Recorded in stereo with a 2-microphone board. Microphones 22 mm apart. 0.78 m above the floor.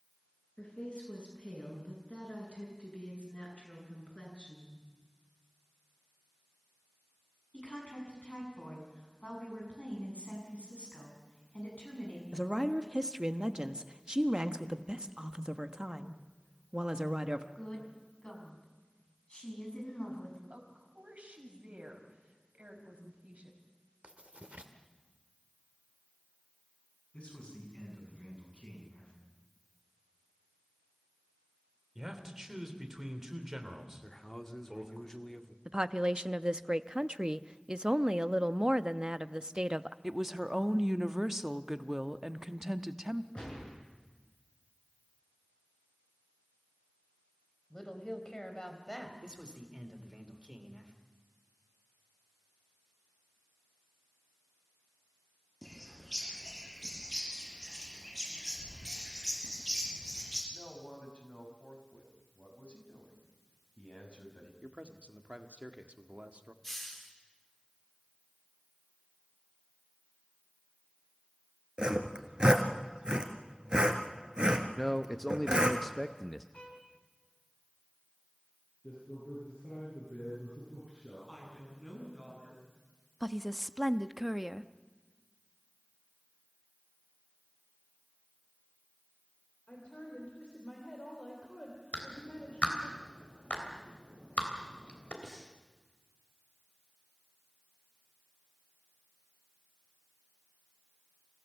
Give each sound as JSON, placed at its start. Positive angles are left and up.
{"t": 0.6, "sound": "a woman speaking", "side_deg": 65, "distance_m": 8.5}
{"t": 7.5, "sound": "a woman speaking", "side_deg": 70, "distance_m": 8.0}
{"t": 12.3, "sound": "a woman speaking", "side_deg": -35, "distance_m": 1.3}
{"t": 17.6, "sound": "a woman speaking", "side_deg": 45, "distance_m": 5.5}
{"t": 20.5, "sound": "a woman speaking", "side_deg": -80, "distance_m": 5.0}
{"t": 24.0, "sound": "writing", "side_deg": -70, "distance_m": 1.9}
{"t": 27.1, "sound": "a man speaking", "side_deg": 65, "distance_m": 8.0}
{"t": 31.9, "sound": "a man speaking", "side_deg": -25, "distance_m": 3.0}
{"t": 34.0, "sound": "a man speaking", "side_deg": 25, "distance_m": 1.9}
{"t": 35.6, "sound": "a woman speaking", "side_deg": -40, "distance_m": 0.7}
{"t": 40.0, "sound": "a woman speaking", "side_deg": -20, "distance_m": 1.0}
{"t": 43.4, "sound": "a gunshot", "side_deg": 40, "distance_m": 7.0}
{"t": 47.7, "sound": "a woman speaking", "side_deg": 30, "distance_m": 3.5}
{"t": 49.2, "sound": "a man speaking", "side_deg": -40, "distance_m": 3.0}
{"t": 55.6, "sound": "a bird", "side_deg": 20, "distance_m": 6.0}
{"t": 60.5, "sound": "a man speaking", "side_deg": 70, "distance_m": 5.5}
{"t": 64.6, "sound": "a man speaking", "side_deg": -70, "distance_m": 1.5}
{"t": 66.6, "sound": "a hiss", "side_deg": 15, "distance_m": 3.0}
{"t": 71.8, "sound": "sawing", "side_deg": -45, "distance_m": 2.0}
{"t": 74.8, "sound": "a man speaking", "side_deg": 15, "distance_m": 0.6}
{"t": 76.5, "sound": "a violin", "side_deg": 55, "distance_m": 4.0}
{"t": 78.8, "sound": "a man speaking", "side_deg": 80, "distance_m": 10.0}
{"t": 81.3, "sound": "a woman speaking", "side_deg": 5, "distance_m": 8.5}
{"t": 83.2, "sound": "a woman speaking", "side_deg": -10, "distance_m": 0.8}
{"t": 89.7, "sound": "a woman speaking", "side_deg": 70, "distance_m": 3.5}
{"t": 91.9, "sound": "a clap", "side_deg": 80, "distance_m": 3.5}
{"t": 95.2, "sound": "breathing", "side_deg": 25, "distance_m": 2.5}